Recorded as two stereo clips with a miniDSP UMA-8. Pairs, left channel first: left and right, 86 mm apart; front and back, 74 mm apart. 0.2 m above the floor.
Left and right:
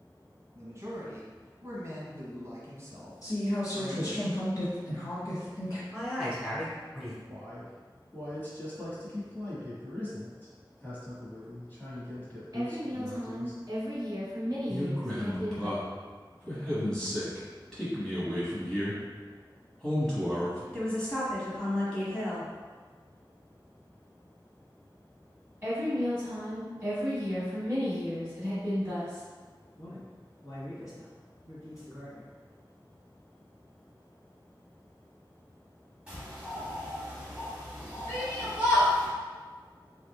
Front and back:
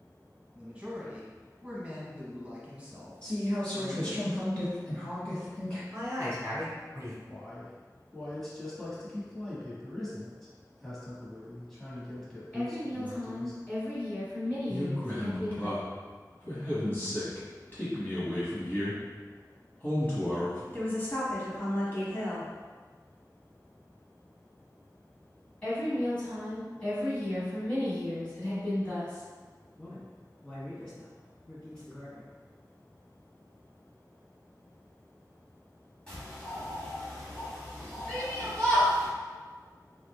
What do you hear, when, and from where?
0.6 s a man speaking: 115° right, 1.2 m
3.2 s a woman speaking: 70° left, 1.7 m
5.9 s a man speaking: 165° left, 1.1 m
7.3 s a man speaking: 75° left, 1.0 m
12.5 s a woman speaking: 65° right, 1.5 m
14.7 s a man speaking: 10° left, 1.0 m
20.7 s a woman speaking: 25° left, 1.1 m
25.6 s a woman speaking: 60° right, 1.3 m
29.8 s a man speaking: 70° left, 2.0 m
36.1 s a bird: 45° right, 1.4 m
38.1 s a shout: 65° left, 1.6 m